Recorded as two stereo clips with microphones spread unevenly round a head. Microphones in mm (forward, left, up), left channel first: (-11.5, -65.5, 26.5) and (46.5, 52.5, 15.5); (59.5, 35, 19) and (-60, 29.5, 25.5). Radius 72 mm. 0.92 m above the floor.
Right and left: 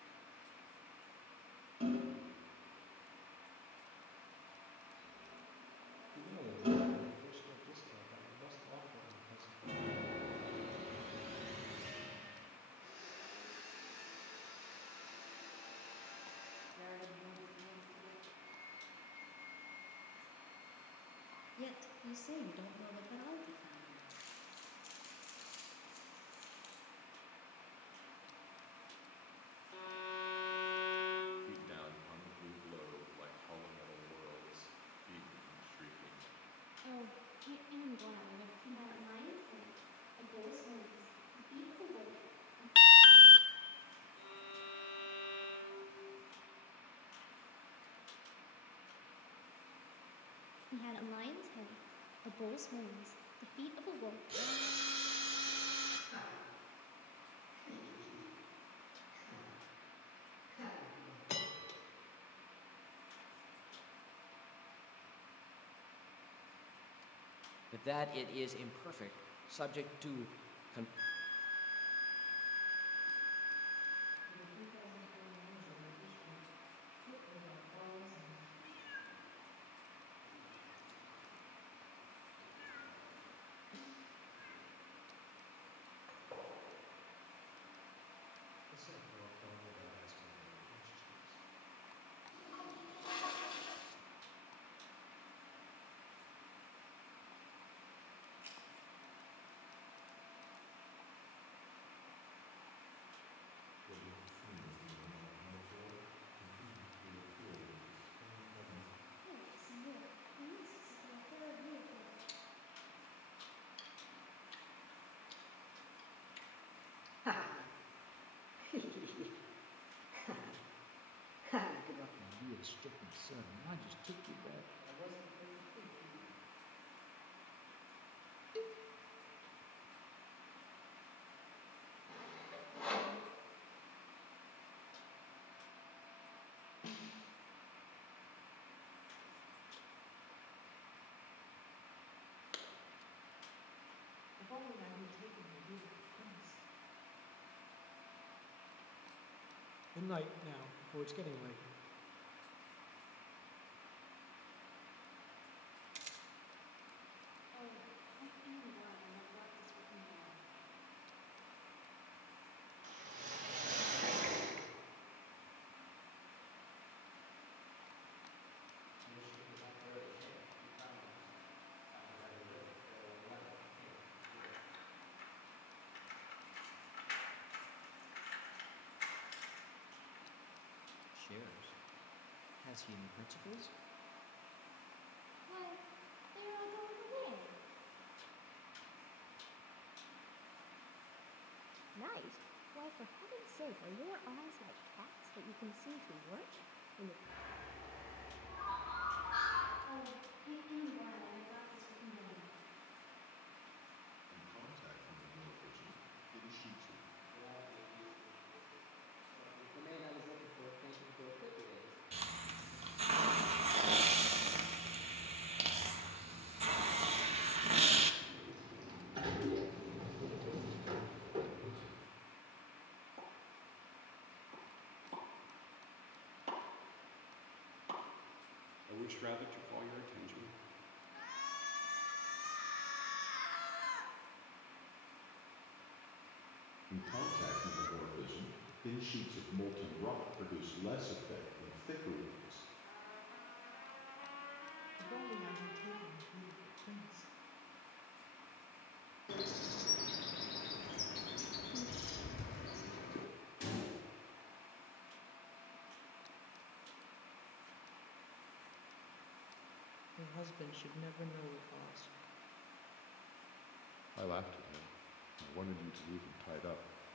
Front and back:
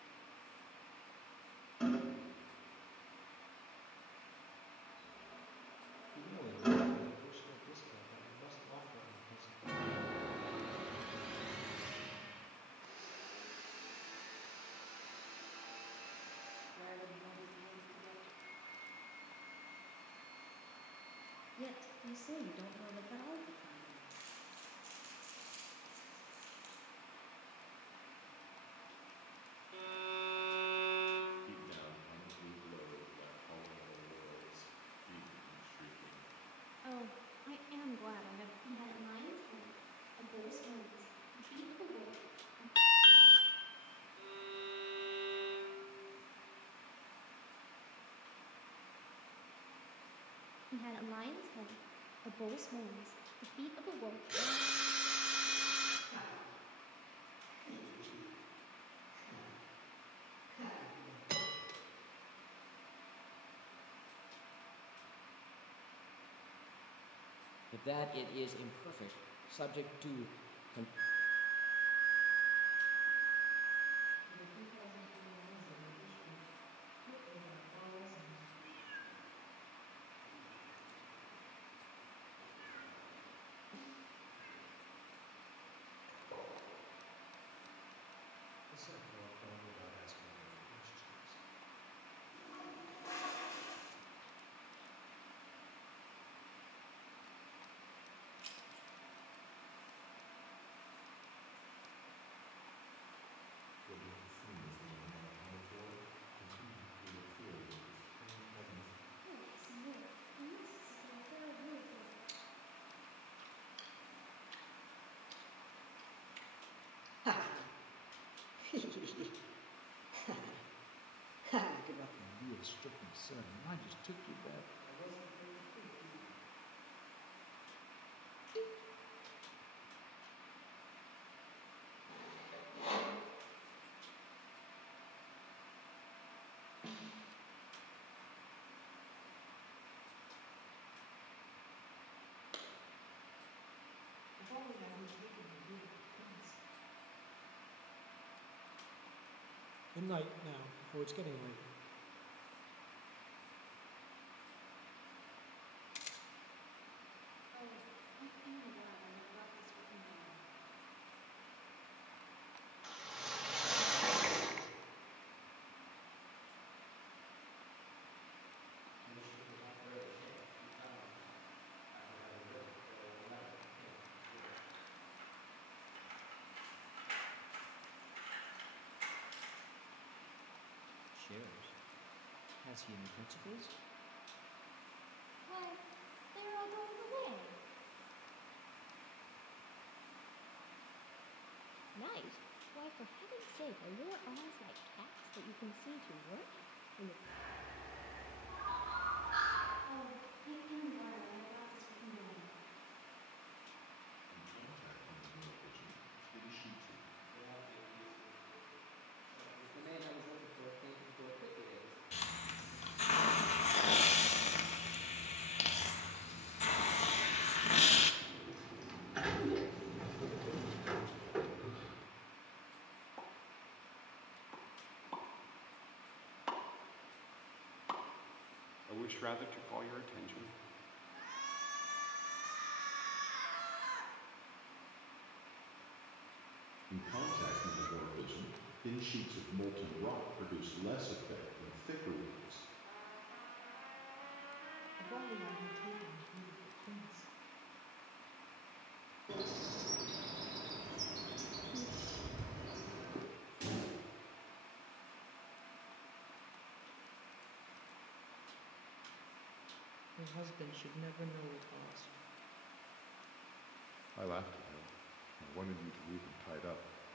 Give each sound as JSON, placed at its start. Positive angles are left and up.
{"t": 1.8, "sound": "hammering", "azimuth_deg": 85, "distance_m": 0.9}
{"t": 6.2, "sound": "a man speaking", "azimuth_deg": 25, "distance_m": 1.5}
{"t": 9.6, "sound": "a chime", "azimuth_deg": 100, "distance_m": 1.7}
{"t": 12.7, "sound": "a blender", "azimuth_deg": -165, "distance_m": 5.5}
{"t": 16.8, "sound": "a woman speaking", "azimuth_deg": 125, "distance_m": 3.0}
{"t": 18.3, "sound": "a flute", "azimuth_deg": -155, "distance_m": 4.5}
{"t": 21.6, "sound": "a woman speaking", "azimuth_deg": -85, "distance_m": 1.5}
{"t": 24.1, "sound": "crumpling", "azimuth_deg": -145, "distance_m": 4.0}
{"t": 29.7, "sound": "a violin", "azimuth_deg": 180, "distance_m": 1.7}
{"t": 31.5, "sound": "a man speaking", "azimuth_deg": -15, "distance_m": 1.7}
{"t": 36.8, "sound": "a woman speaking", "azimuth_deg": 105, "distance_m": 1.5}
{"t": 38.6, "sound": "a woman speaking", "azimuth_deg": 145, "distance_m": 3.5}
{"t": 42.8, "sound": "an alarm", "azimuth_deg": -60, "distance_m": 0.6}
{"t": 44.2, "sound": "a violin", "azimuth_deg": -155, "distance_m": 2.5}
{"t": 50.7, "sound": "a woman speaking", "azimuth_deg": -90, "distance_m": 1.0}
{"t": 54.3, "sound": "a drill", "azimuth_deg": 100, "distance_m": 1.4}
{"t": 56.1, "sound": "laughter", "azimuth_deg": -135, "distance_m": 6.5}
{"t": 61.3, "sound": "a bell", "azimuth_deg": -165, "distance_m": 1.2}
{"t": 67.7, "sound": "a man speaking", "azimuth_deg": -25, "distance_m": 0.7}
{"t": 71.0, "sound": "a flute", "azimuth_deg": -90, "distance_m": 0.9}
{"t": 74.3, "sound": "a woman speaking", "azimuth_deg": -175, "distance_m": 6.0}
{"t": 78.6, "sound": "a cat meowing", "azimuth_deg": -140, "distance_m": 1.0}
{"t": 83.7, "sound": "a snare drum", "azimuth_deg": -105, "distance_m": 1.5}
{"t": 86.1, "sound": "a gunshot", "azimuth_deg": -10, "distance_m": 2.5}
{"t": 88.7, "sound": "a man speaking", "azimuth_deg": 125, "distance_m": 3.0}
{"t": 92.3, "sound": "a toilet flushing", "azimuth_deg": -60, "distance_m": 1.1}
{"t": 98.4, "sound": "keys jangling", "azimuth_deg": 140, "distance_m": 1.5}
{"t": 103.9, "sound": "a man speaking", "azimuth_deg": 110, "distance_m": 2.5}
{"t": 109.2, "sound": "a woman speaking", "azimuth_deg": -165, "distance_m": 1.9}
{"t": 112.3, "sound": "chewing", "azimuth_deg": -165, "distance_m": 1.4}
{"t": 117.2, "sound": "laughter", "azimuth_deg": 140, "distance_m": 1.0}
{"t": 122.2, "sound": "a man speaking", "azimuth_deg": 35, "distance_m": 0.9}
{"t": 124.7, "sound": "a man speaking", "azimuth_deg": 10, "distance_m": 2.5}
{"t": 128.6, "sound": "a cowbell", "azimuth_deg": -10, "distance_m": 0.7}
{"t": 132.1, "sound": "sawing", "azimuth_deg": -35, "distance_m": 1.9}
{"t": 136.8, "sound": "a snare drum", "azimuth_deg": -95, "distance_m": 1.0}
{"t": 142.5, "sound": "a clap", "azimuth_deg": -115, "distance_m": 1.4}
{"t": 144.4, "sound": "a woman speaking", "azimuth_deg": 160, "distance_m": 2.5}
{"t": 149.9, "sound": "a man speaking", "azimuth_deg": 155, "distance_m": 0.8}
{"t": 155.9, "sound": "a camera shutter", "azimuth_deg": 30, "distance_m": 0.9}
{"t": 157.5, "sound": "a woman speaking", "azimuth_deg": -170, "distance_m": 1.9}
{"t": 162.8, "sound": "a whoosh", "azimuth_deg": 95, "distance_m": 1.0}
{"t": 169.0, "sound": "a man speaking", "azimuth_deg": -170, "distance_m": 7.0}
{"t": 174.2, "sound": "keys jangling", "azimuth_deg": -125, "distance_m": 2.0}
{"t": 181.2, "sound": "a man speaking", "azimuth_deg": -145, "distance_m": 0.8}
{"t": 185.5, "sound": "a woman speaking", "azimuth_deg": 125, "distance_m": 1.3}
{"t": 191.9, "sound": "a woman speaking", "azimuth_deg": 10, "distance_m": 0.5}
{"t": 197.2, "sound": "a bird", "azimuth_deg": -175, "distance_m": 6.0}
{"t": 199.8, "sound": "a woman speaking", "azimuth_deg": -165, "distance_m": 5.0}
{"t": 204.3, "sound": "a man speaking", "azimuth_deg": 5, "distance_m": 2.5}
{"t": 207.2, "sound": "a man speaking", "azimuth_deg": -175, "distance_m": 5.5}
{"t": 209.7, "sound": "a man speaking", "azimuth_deg": 175, "distance_m": 1.5}
{"t": 212.1, "sound": "a hiss", "azimuth_deg": 30, "distance_m": 0.8}
{"t": 218.2, "sound": "a sliding door", "azimuth_deg": 110, "distance_m": 0.6}
{"t": 223.2, "sound": "a pop", "azimuth_deg": 100, "distance_m": 1.8}
{"t": 228.9, "sound": "a man speaking", "azimuth_deg": 80, "distance_m": 1.3}
{"t": 231.1, "sound": "a shout", "azimuth_deg": -140, "distance_m": 1.7}
{"t": 236.9, "sound": "a man speaking", "azimuth_deg": -175, "distance_m": 1.7}
{"t": 242.8, "sound": "a trumpet", "azimuth_deg": -145, "distance_m": 3.0}
{"t": 245.0, "sound": "a woman speaking", "azimuth_deg": -115, "distance_m": 1.4}
{"t": 249.3, "sound": "a bird", "azimuth_deg": -110, "distance_m": 1.3}
{"t": 253.6, "sound": "a door slam", "azimuth_deg": -145, "distance_m": 5.0}
{"t": 260.2, "sound": "a woman speaking", "azimuth_deg": -160, "distance_m": 0.8}
{"t": 264.2, "sound": "a man speaking", "azimuth_deg": -80, "distance_m": 0.6}